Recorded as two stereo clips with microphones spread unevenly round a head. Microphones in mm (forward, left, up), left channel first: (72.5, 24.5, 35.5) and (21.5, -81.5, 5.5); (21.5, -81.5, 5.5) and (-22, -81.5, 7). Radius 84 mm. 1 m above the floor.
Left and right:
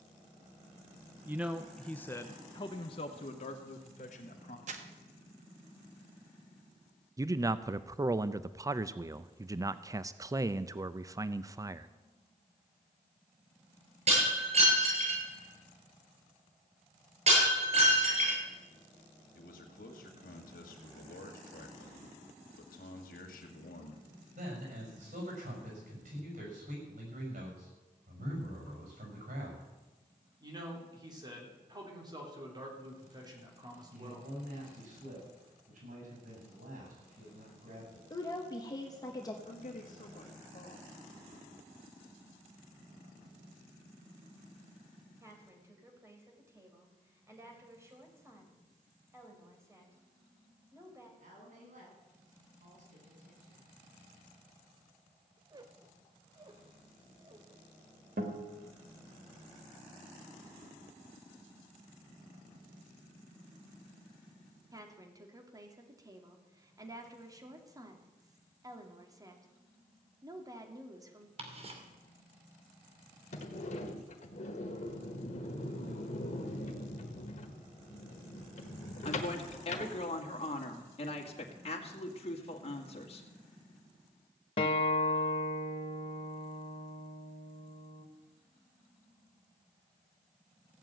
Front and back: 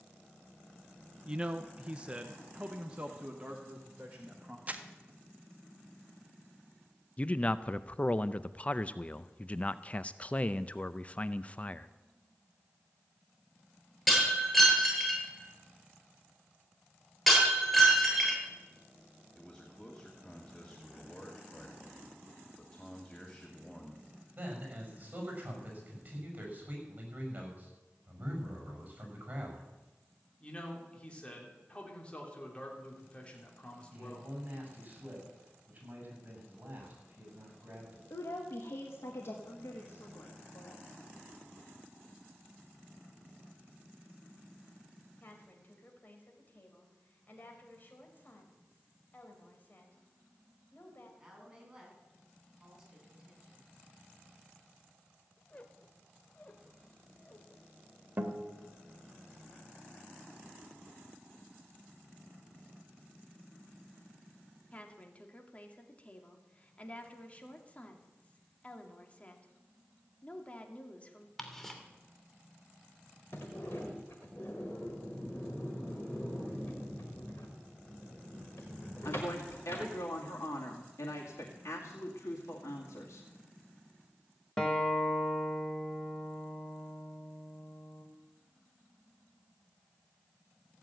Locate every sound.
1.2 s a man speaking: 130° right, 0.7 m; by 4.6 s 100° left, 1.6 m
4.7 s crumpling: 125° right, 1.4 m
7.2 s a man speaking: 60° right, 0.5 m
14.1 s breaking glass: 90° right, 9 m
19.4 s a man speaking: 85° left, 2 m
24.4 s a man speaking: 130° right, 6.5 m
30.4 s a man speaking: 65° right, 3 m
33.9 s a man speaking: 130° right, 6.5 m
38.1 s a woman speaking: straight ahead, 1.5 m
39.5 s a woman speaking: 45° left, 1.9 m
45.2 s a woman speaking: 50° right, 4.5 m
51.2 s a woman speaking: 105° right, 8 m
55.4 s a squeak: 60° right, 1.9 m
58.2 s a guitar: 135° right, 2 m
64.7 s a woman speaking: 60° right, 2.5 m
71.4 s ticking: 80° right, 2.5 m
73.3 s a sliding door: 65° left, 1.3 m
79.0 s a woman speaking: 25° left, 2 m
84.6 s a guitar: 80° left, 1.0 m